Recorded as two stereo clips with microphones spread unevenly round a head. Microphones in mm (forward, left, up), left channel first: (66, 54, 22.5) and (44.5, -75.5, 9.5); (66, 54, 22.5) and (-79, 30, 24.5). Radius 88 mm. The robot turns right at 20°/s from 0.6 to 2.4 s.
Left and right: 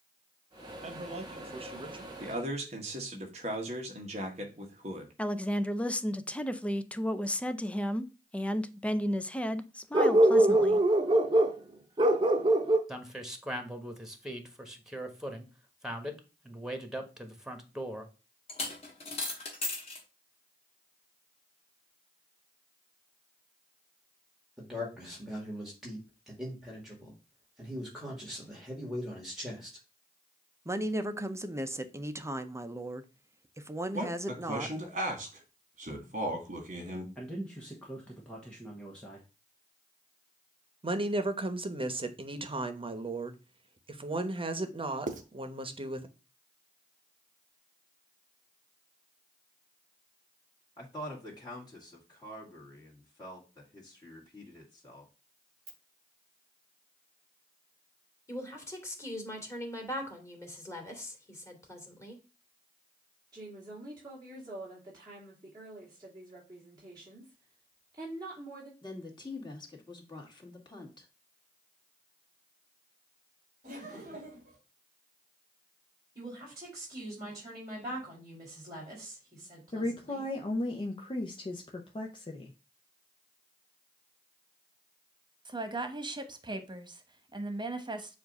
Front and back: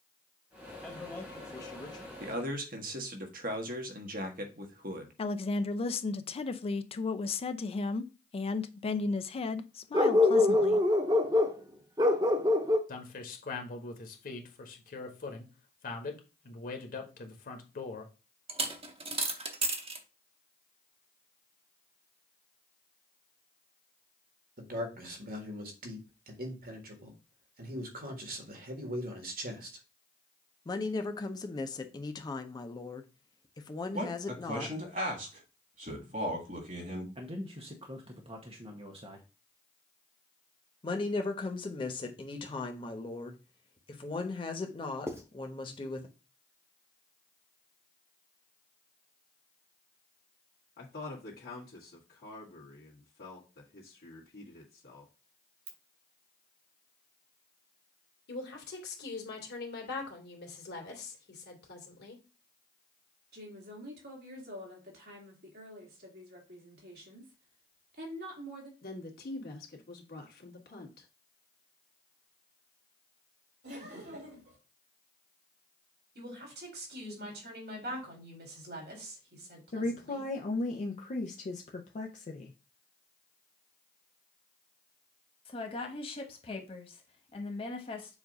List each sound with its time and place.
0.8 s a man speaking: 75° right, 1.1 m; by 2.1 s 50° right, 1.1 m
2.2 s a man speaking: 145° right, 1.2 m; by 5.1 s 140° right, 1.2 m
5.2 s a woman speaking: 5° right, 0.6 m
9.9 s a dog barking: 130° right, 0.6 m
12.9 s a man speaking: 15° right, 1.3 m
18.5 s a dropped coin: 140° left, 0.9 m
24.6 s a man speaking: 175° left, 1.8 m
30.6 s a woman speaking: 45° right, 0.7 m
33.9 s a man speaking: 130° right, 2 m
37.1 s a man speaking: 165° left, 1.0 m
40.8 s a woman speaking: 55° right, 0.9 m
45.1 s writing: 95° right, 0.7 m
50.8 s a man speaking: 20° left, 2.0 m
55.7 s a ringtone: 175° right, 3 m
58.3 s a woman speaking: 10° left, 2 m
63.3 s a woman speaking: 165° right, 2.5 m
68.8 s a woman speaking: 25° left, 2.0 m
73.6 s laughter: 145° right, 2.5 m
76.2 s a woman speaking: 170° right, 3.5 m
79.7 s a woman speaking: 30° left, 0.8 m
85.5 s a woman speaking: 45° right, 1.1 m